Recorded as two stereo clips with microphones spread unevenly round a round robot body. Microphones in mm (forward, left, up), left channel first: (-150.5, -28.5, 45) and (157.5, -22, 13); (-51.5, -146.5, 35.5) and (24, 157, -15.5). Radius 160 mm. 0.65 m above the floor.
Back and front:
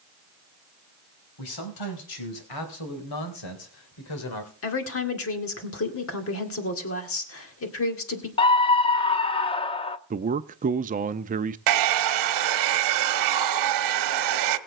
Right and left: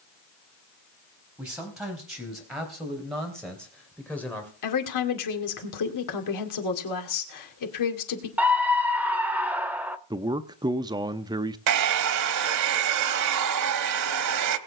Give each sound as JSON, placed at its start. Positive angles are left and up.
{"t": 1.4, "sound": "a man speaking", "azimuth_deg": 160, "distance_m": 4.5}
{"t": 4.6, "sound": "a woman speaking", "azimuth_deg": -135, "distance_m": 2.5}
{"t": 8.4, "sound": "a scream", "azimuth_deg": 120, "distance_m": 0.7}
{"t": 10.1, "sound": "a man speaking", "azimuth_deg": 25, "distance_m": 0.5}
{"t": 11.7, "sound": "a hair dryer", "azimuth_deg": 35, "distance_m": 0.9}